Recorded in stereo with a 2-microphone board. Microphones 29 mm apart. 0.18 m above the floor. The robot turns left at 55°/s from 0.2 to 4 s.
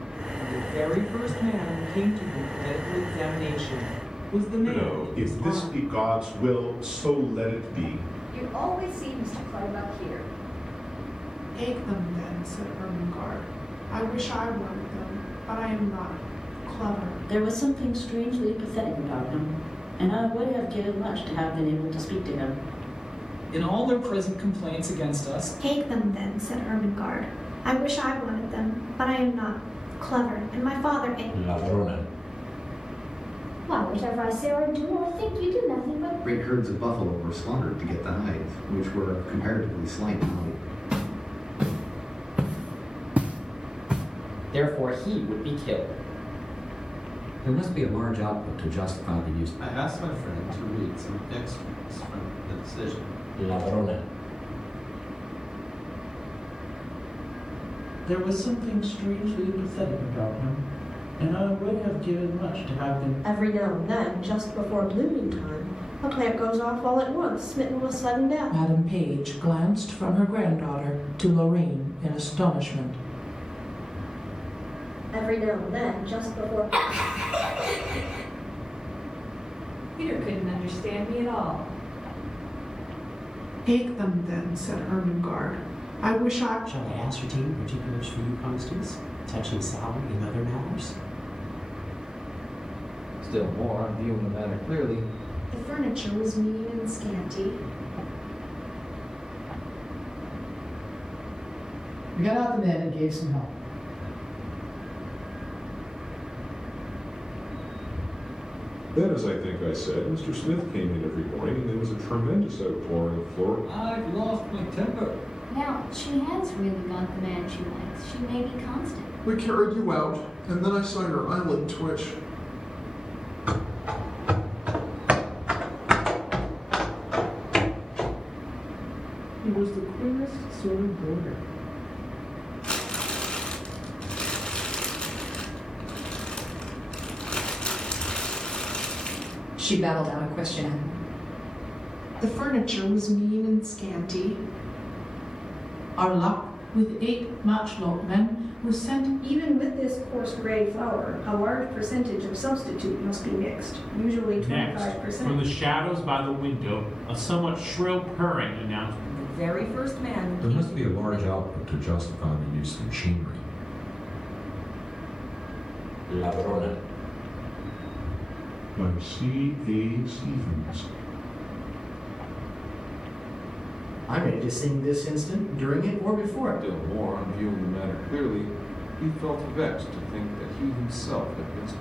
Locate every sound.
0.4 s a woman speaking: 25° right (ahead or behind), 1.1 m; by 5.7 s 25° left (ahead or behind), 1.1 m
4.7 s a man speaking: 35° right (ahead or behind), 1.8 m
8.3 s a woman speaking: 50° right (ahead or behind), 2 m
11.6 s a woman speaking: 20° left (ahead or behind), 1.4 m
17.3 s a woman speaking: 25° left (ahead or behind), 1.3 m
23.5 s a man speaking: 20° left (ahead or behind), 1.1 m
25.6 s a woman speaking: 20° right (ahead or behind), 1.2 m
31.3 s a man speaking: 30° left (ahead or behind), 1.6 m
33.7 s a woman speaking: 25° right (ahead or behind), 1.5 m
36.2 s a man speaking: 10° left (ahead or behind), 1.4 m
40.2 s footsteps: 30° right (ahead or behind), 1.9 m; by 44.0 s 40° right (ahead or behind), 0.6 m
44.5 s a man speaking: centre (ahead or behind), 1.1 m
47.4 s a man speaking: 5° left (ahead or behind), 1.0 m
49.6 s a man speaking: 15° left (ahead or behind), 1.6 m
53.4 s a man speaking: 25° left (ahead or behind), 1.0 m
58.1 s a woman speaking: 20° left (ahead or behind), 1.4 m
63.2 s a woman speaking: 30° right (ahead or behind), 1.3 m
68.5 s a woman speaking: 5° left (ahead or behind), 1.3 m
75.1 s a woman speaking: 55° right (ahead or behind), 2 m
76.7 s laughter: 50° right (ahead or behind), 1.8 m
80.0 s a woman speaking: 15° right (ahead or behind), 1.9 m
83.7 s a woman speaking: 20° right (ahead or behind), 1.8 m
86.7 s a woman speaking: 15° left (ahead or behind), 1.3 m
93.2 s a man speaking: 50° right (ahead or behind), 1.5 m
95.5 s a woman speaking: 25° right (ahead or behind), 2 m
102.2 s a man speaking: 20° right (ahead or behind), 2 m
109.0 s a man speaking: centre (ahead or behind), 1.4 m
113.7 s a man speaking: 5° left (ahead or behind), 1.7 m
115.5 s a woman speaking: 30° left (ahead or behind), 1.1 m
119.2 s a woman speaking: 35° left (ahead or behind), 1.4 m
123.5 s running footsteps: 70° right (ahead or behind), 1.3 m; by 128.2 s 25° left (ahead or behind), 1.7 m
129.4 s a woman speaking: 5° left (ahead or behind), 1.7 m
132.6 s crumpling: 50° left (ahead or behind), 0.6 m
139.6 s a woman speaking: 30° right (ahead or behind), 1.2 m
142.2 s a woman speaking: 20° left (ahead or behind), 1.3 m
146.0 s a woman speaking: 20° left (ahead or behind), 1.8 m
149.2 s a woman speaking: 60° right (ahead or behind), 2.5 m
154.4 s a man speaking: 30° right (ahead or behind), 1.1 m
159.0 s a woman speaking: 20° left (ahead or behind), 1.1 m
160.4 s a man speaking: 10° left (ahead or behind), 2.0 m
166.1 s a man speaking: 10° right (ahead or behind), 1.3 m
168.8 s a man speaking: 40° right (ahead or behind), 1.6 m
174.1 s a man speaking: 20° right (ahead or behind), 1.0 m
176.6 s a man speaking: 10° left (ahead or behind), 1.0 m